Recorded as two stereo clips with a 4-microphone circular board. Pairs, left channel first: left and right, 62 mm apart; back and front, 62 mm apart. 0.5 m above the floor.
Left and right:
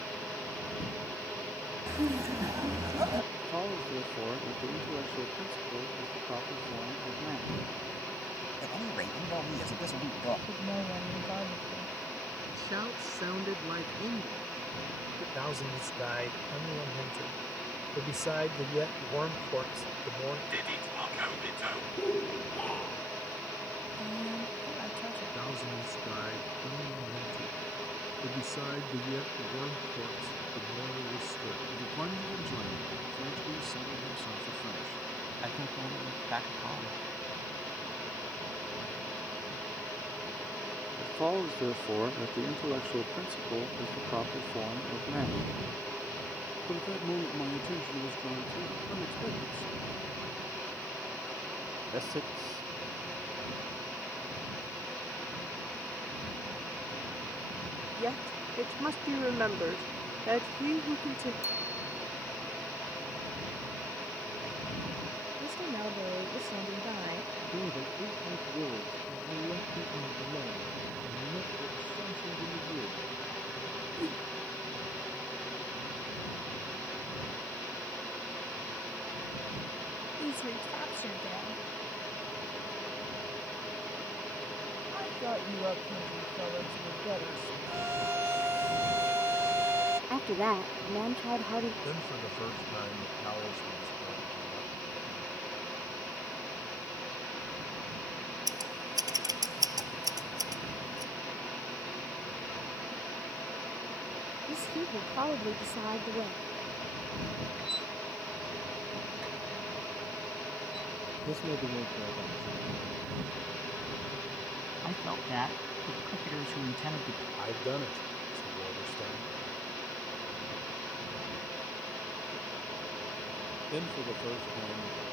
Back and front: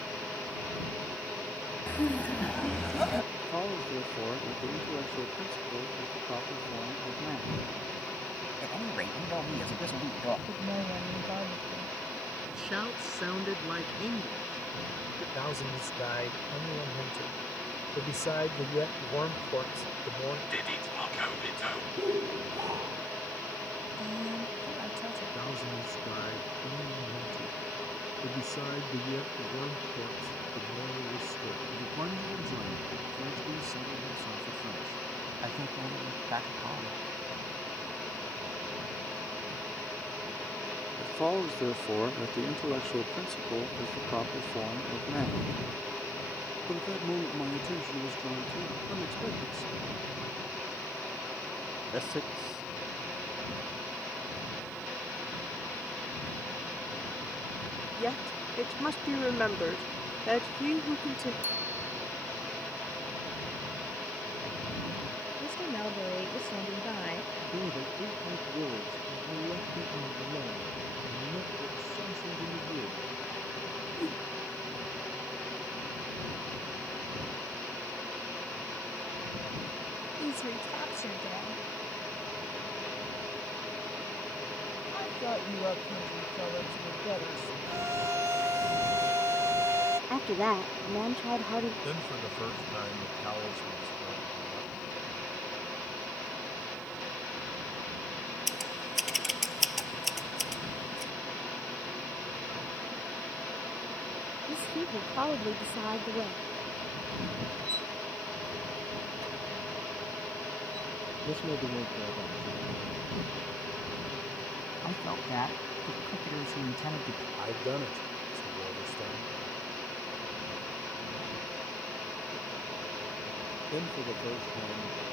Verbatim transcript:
It follows, therefore, that the intellectual principle is the proper form of man. At any rate, involve me as a dissolute God. Shouts sounded like angels. The thousands died unlamented, but beside the yet warm corpse of the born dead thousands died unlamented, but beside the yet warm corpse the boy was still. The plunge of enjoyment frankly settled himself afresh. I think only back at home. It follows, therefore, that the intellectual principle is the proper form of man. But at that moment my attention was drawn to unexpected ethics. Yet it must be remembered that we who continue. Mister Melbury is standing by. David, eight like words, and I left him alone, and looked at something in the wood. He's recaptured them. I thought you up-country fellows were better. After that, the man tried hard. Then for the first time, the towels were struck. This heat will probably decide the way. This may be more clear. I felt that the cricketers who intended to... I've done it, said Wilderstone. Then for the first time,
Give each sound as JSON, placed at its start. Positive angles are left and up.
{"t": 1.9, "sound": "laughter", "azimuth_deg": -125}
{"t": 3.3, "sound": "a man speaking", "azimuth_deg": -135}
{"t": 8.6, "sound": "a man speaking", "azimuth_deg": 115}
{"t": 10.5, "sound": "a woman speaking", "azimuth_deg": 0}
{"t": 12.5, "sound": "a woman speaking", "azimuth_deg": -80}
{"t": 15.3, "sound": "a man speaking", "azimuth_deg": -170}
{"t": 20.5, "sound": "whispering", "azimuth_deg": -120}
{"t": 22.0, "sound": "a shout", "azimuth_deg": 25}
{"t": 24.0, "sound": "a woman speaking", "azimuth_deg": 30}
{"t": 25.4, "sound": "a man speaking", "azimuth_deg": -175}
{"t": 31.7, "sound": "a man speaking", "azimuth_deg": 10}
{"t": 35.4, "sound": "a man speaking", "azimuth_deg": -20}
{"t": 41.0, "sound": "a man speaking", "azimuth_deg": -115}
{"t": 46.7, "sound": "a man speaking", "azimuth_deg": 105}
{"t": 51.9, "sound": "a man speaking", "azimuth_deg": -80}
{"t": 58.0, "sound": "a woman speaking", "azimuth_deg": -95}
{"t": 61.4, "sound": "a bicycle bell", "azimuth_deg": 55}
{"t": 65.4, "sound": "a woman speaking", "azimuth_deg": -105}
{"t": 67.5, "sound": "a man speaking", "azimuth_deg": -20}
{"t": 74.0, "sound": "a whoosh", "azimuth_deg": -140}
{"t": 80.2, "sound": "a woman speaking", "azimuth_deg": 145}
{"t": 84.9, "sound": "a woman speaking", "azimuth_deg": -140}
{"t": 87.7, "sound": "a violin", "azimuth_deg": -40}
{"t": 90.1, "sound": "a woman speaking", "azimuth_deg": -60}
{"t": 91.8, "sound": "a man speaking", "azimuth_deg": 100}
{"t": 98.5, "sound": "scissors", "azimuth_deg": -90}
{"t": 104.5, "sound": "a woman speaking", "azimuth_deg": -65}
{"t": 107.6, "sound": "a squeak", "azimuth_deg": -10}
{"t": 111.2, "sound": "a man speaking", "azimuth_deg": -105}
{"t": 114.8, "sound": "a man speaking", "azimuth_deg": -165}
{"t": 117.4, "sound": "a man speaking", "azimuth_deg": 20}
{"t": 123.7, "sound": "a man speaking", "azimuth_deg": 175}